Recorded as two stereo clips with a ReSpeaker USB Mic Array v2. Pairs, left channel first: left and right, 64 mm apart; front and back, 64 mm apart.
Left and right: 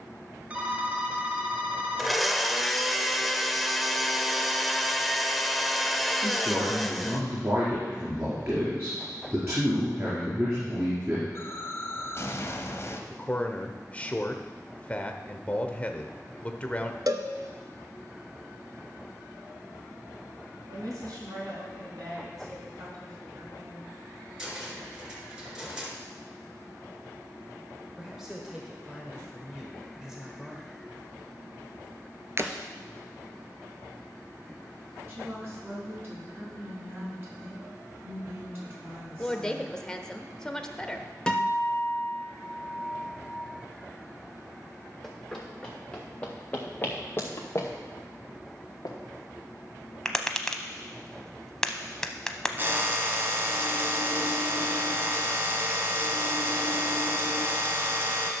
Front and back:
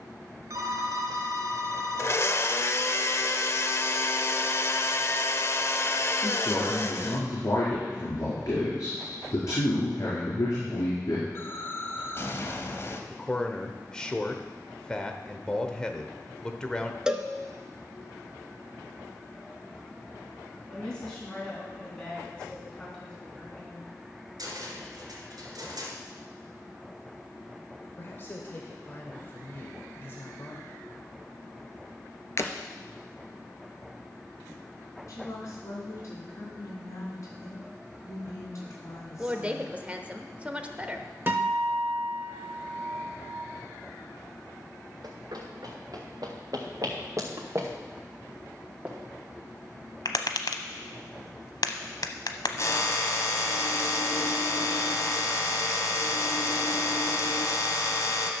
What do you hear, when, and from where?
0.5 s a phone ringing: 155° right, 1.3 m
2.0 s a blender: straight ahead, 0.6 m
6.2 s a man speaking: 40° right, 4.5 m
11.3 s an explosion: 45° left, 1.2 m
13.1 s a man speaking: 60° left, 0.9 m
17.1 s a cowbell: 100° right, 0.9 m
20.7 s a woman speaking: 75° right, 3.5 m
24.4 s a cupboard door: 170° right, 3 m
28.0 s a man speaking: 15° right, 1.3 m
32.4 s breaking glass: 45° right, 1.0 m
35.1 s a woman speaking: 40° right, 4 m
39.2 s a woman speaking: 150° left, 0.8 m
41.3 s a guitar: 155° left, 1.3 m
45.0 s running footsteps: 175° left, 3.5 m; by 49.0 s 105° left, 2.5 m
50.0 s tapping: 5° left, 0.8 m
52.6 s a drill: 40° right, 1.5 m